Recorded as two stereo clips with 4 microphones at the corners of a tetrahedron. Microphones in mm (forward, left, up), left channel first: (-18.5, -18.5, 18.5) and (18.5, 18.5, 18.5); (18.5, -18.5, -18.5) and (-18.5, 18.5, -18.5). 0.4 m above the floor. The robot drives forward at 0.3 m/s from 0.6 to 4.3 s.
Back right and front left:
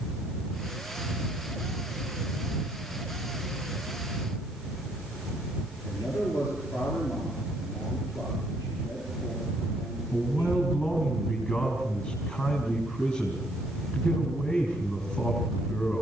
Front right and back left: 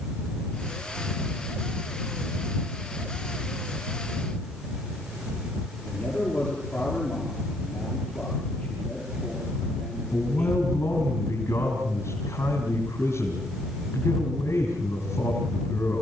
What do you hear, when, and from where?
5.8 s a man speaking: 120° right, 7.5 m
10.1 s a man speaking: 75° right, 5.5 m